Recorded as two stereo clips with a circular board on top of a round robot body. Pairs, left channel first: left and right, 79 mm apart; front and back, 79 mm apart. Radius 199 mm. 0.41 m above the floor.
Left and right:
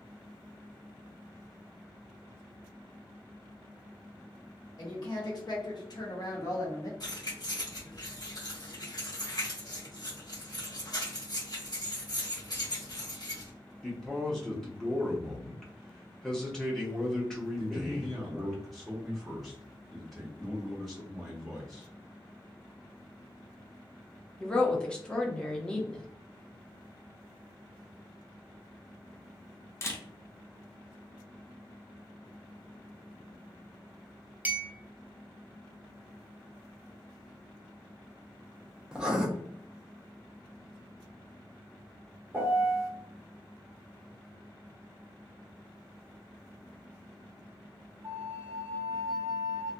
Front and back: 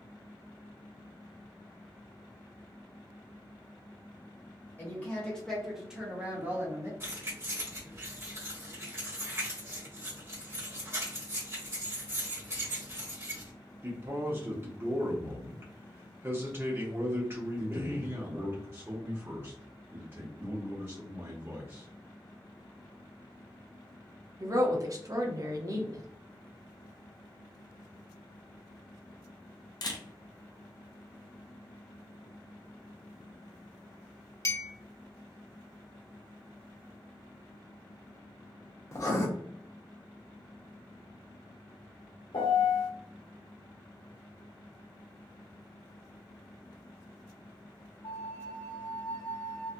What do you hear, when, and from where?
4.8 s a woman speaking: 60° left, 1.3 m; by 6.9 s 130° left, 1.3 m
7.0 s keys jangling: 125° left, 1.4 m
13.8 s a man speaking: 170° left, 1.0 m
17.6 s a man speaking: straight behind, 1.1 m
24.4 s a woman speaking: 165° left, 0.9 m
29.8 s a camera shutter: 35° left, 0.6 m
34.5 s a clink: 30° right, 0.8 m
38.9 s writing: 15° right, 1.0 m
42.3 s a piano: 25° right, 0.5 m
48.0 s a flute: 25° right, 1.2 m